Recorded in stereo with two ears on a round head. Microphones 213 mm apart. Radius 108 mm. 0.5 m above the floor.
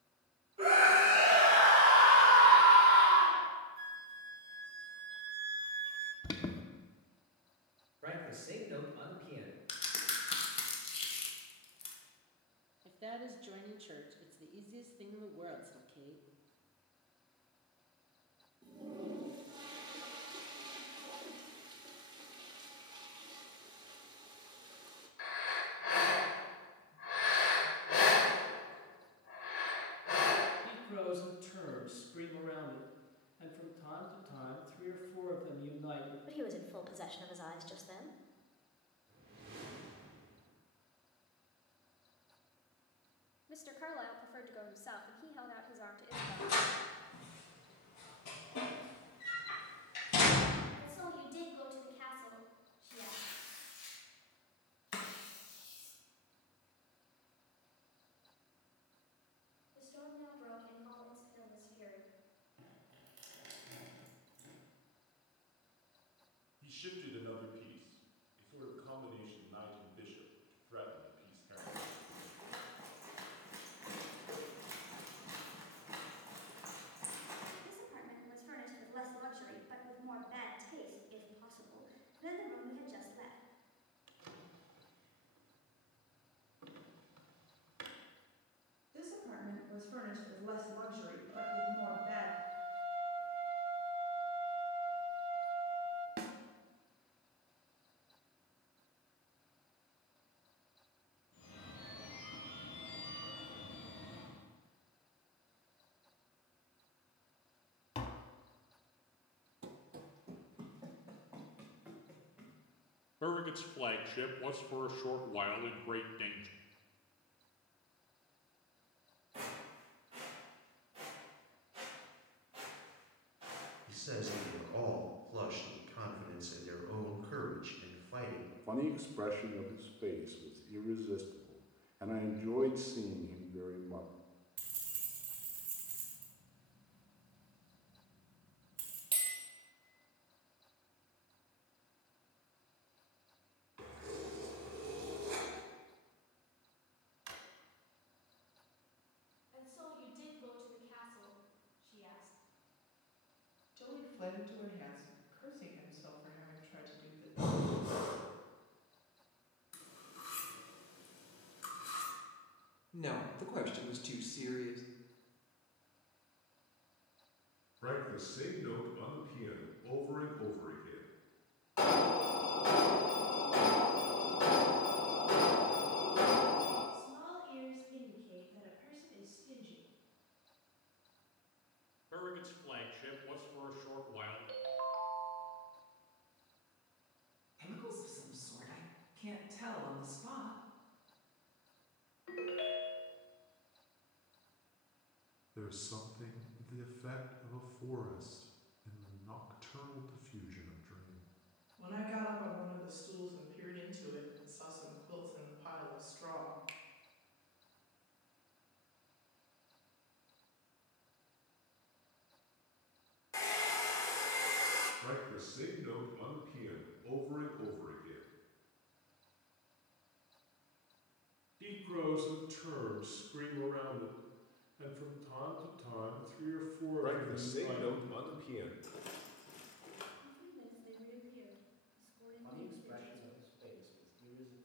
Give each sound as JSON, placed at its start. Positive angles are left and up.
{"t": 0.6, "sound": "a scream", "side_deg": -25, "distance_m": 3.0}
{"t": 3.8, "sound": "a flute", "side_deg": -40, "distance_m": 1.2}
{"t": 6.2, "sound": "an alarm", "side_deg": 15, "distance_m": 0.6}
{"t": 8.0, "sound": "a man speaking", "side_deg": -35, "distance_m": 1.8}
{"t": 9.7, "sound": "a crack", "side_deg": 25, "distance_m": 1.5}
{"t": 12.8, "sound": "a woman speaking", "side_deg": -25, "distance_m": 0.7}
{"t": 18.6, "sound": "a toilet flushing", "side_deg": -20, "distance_m": 0.8}
{"t": 25.2, "sound": "breathing", "side_deg": 60, "distance_m": 1.5}
{"t": 30.6, "sound": "a man speaking", "side_deg": 50, "distance_m": 2.5}
{"t": 36.3, "sound": "a woman speaking", "side_deg": 0, "distance_m": 0.9}
{"t": 39.1, "sound": "a whoosh", "side_deg": -40, "distance_m": 1.7}
{"t": 43.5, "sound": "a woman speaking", "side_deg": 15, "distance_m": 0.8}
{"t": 46.1, "sound": "a dog barking", "side_deg": 85, "distance_m": 4.5}
{"t": 50.8, "sound": "a woman speaking", "side_deg": 50, "distance_m": 3.0}
{"t": 52.9, "sound": "tearing paper", "side_deg": 50, "distance_m": 3.0}
{"t": 54.9, "sound": "chopping", "side_deg": 55, "distance_m": 2.5}
{"t": 59.8, "sound": "a woman speaking", "side_deg": 50, "distance_m": 2.5}
{"t": 62.6, "sound": "dripping", "side_deg": -55, "distance_m": 2.5}
{"t": 66.6, "sound": "a man speaking", "side_deg": -60, "distance_m": 2.5}
{"t": 71.6, "sound": "a rattle", "side_deg": -15, "distance_m": 1.6}
{"t": 77.6, "sound": "a woman speaking", "side_deg": -55, "distance_m": 1.8}
{"t": 84.1, "sound": "a drawer", "side_deg": -75, "distance_m": 1.0}
{"t": 88.9, "sound": "a woman speaking", "side_deg": -40, "distance_m": 2.0}
{"t": 91.3, "sound": "a trumpet", "side_deg": -25, "distance_m": 0.6}
{"t": 96.2, "sound": "a snare drum", "side_deg": -40, "distance_m": 0.6}
{"t": 101.3, "sound": "a phone ringing", "side_deg": 60, "distance_m": 4.0}
{"t": 108.0, "sound": "tapping", "side_deg": 25, "distance_m": 0.6}
{"t": 109.6, "sound": "running footsteps", "side_deg": -55, "distance_m": 0.8}
{"t": 113.2, "sound": "a man speaking", "side_deg": 25, "distance_m": 0.7}
{"t": 119.3, "sound": "footsteps", "side_deg": -25, "distance_m": 3.0}
{"t": 123.9, "sound": "a man speaking", "side_deg": -55, "distance_m": 2.5}
{"t": 128.5, "sound": "a man speaking", "side_deg": -10, "distance_m": 0.8}
{"t": 134.6, "sound": "keys jangling", "side_deg": -70, "distance_m": 1.9}
{"t": 139.1, "sound": "a bell", "side_deg": -20, "distance_m": 1.4}
{"t": 143.8, "sound": "keys jangling", "side_deg": -80, "distance_m": 2.0}
{"t": 147.3, "sound": "a drawer", "side_deg": -65, "distance_m": 1.2}
{"t": 149.5, "sound": "a woman speaking", "side_deg": 30, "distance_m": 4.0}
{"t": 153.8, "sound": "a woman speaking", "side_deg": 35, "distance_m": 3.0}
{"t": 157.4, "sound": "breathing", "side_deg": 35, "distance_m": 1.8}
{"t": 159.7, "sound": "cutlery clinking", "side_deg": 60, "distance_m": 2.0}
{"t": 162.9, "sound": "a woman speaking", "side_deg": 25, "distance_m": 1.2}
{"t": 167.8, "sound": "a man speaking", "side_deg": 50, "distance_m": 3.5}
{"t": 171.8, "sound": "an alarm", "side_deg": 60, "distance_m": 3.5}
{"t": 176.9, "sound": "a woman speaking", "side_deg": -60, "distance_m": 4.5}
{"t": 182.1, "sound": "a man speaking", "side_deg": 50, "distance_m": 1.6}
{"t": 184.5, "sound": "a ringtone", "side_deg": -65, "distance_m": 1.3}
{"t": 187.6, "sound": "a woman speaking", "side_deg": -15, "distance_m": 4.0}
{"t": 192.3, "sound": "a ringtone", "side_deg": 65, "distance_m": 1.3}
{"t": 195.6, "sound": "a man speaking", "side_deg": 0, "distance_m": 1.5}
{"t": 201.8, "sound": "a woman speaking", "side_deg": -40, "distance_m": 4.0}
{"t": 206.7, "sound": "a finger snap", "side_deg": -20, "distance_m": 0.5}
{"t": 213.3, "sound": "a hair dryer", "side_deg": 15, "distance_m": 0.9}
{"t": 215.0, "sound": "a man speaking", "side_deg": -75, "distance_m": 4.0}
{"t": 221.6, "sound": "a man speaking", "side_deg": -45, "distance_m": 1.7}
{"t": 227.0, "sound": "a man speaking", "side_deg": 20, "distance_m": 1.2}
{"t": 228.8, "sound": "a rattle", "side_deg": 30, "distance_m": 1.0}
{"t": 230.2, "sound": "a woman speaking", "side_deg": -50, "distance_m": 2.0}
{"t": 232.3, "sound": "a man speaking", "side_deg": -45, "distance_m": 2.0}